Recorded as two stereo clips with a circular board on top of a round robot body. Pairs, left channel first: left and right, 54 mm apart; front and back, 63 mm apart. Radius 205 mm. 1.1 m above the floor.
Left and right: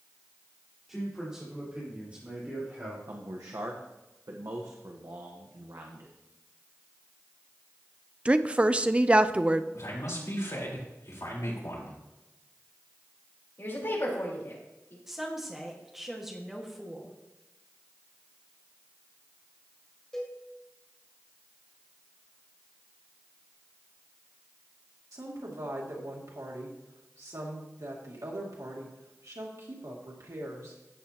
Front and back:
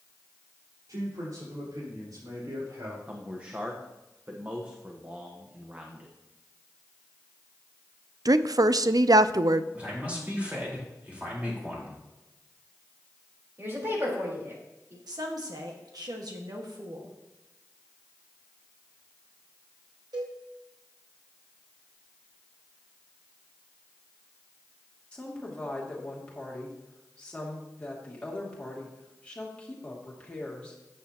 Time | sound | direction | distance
0.9 | a man speaking | 175° right | 4.5 m
3.1 | a man speaking | 115° right | 1.3 m
8.2 | a woman speaking | 160° right | 0.5 m
9.7 | a man speaking | 115° left | 4.5 m
13.6 | a woman speaking | 130° left | 4 m
15.1 | a woman speaking | 175° right | 1.7 m
20.1 | a cowbell | 165° left | 1.6 m
25.1 | a woman speaking | 70° right | 2.5 m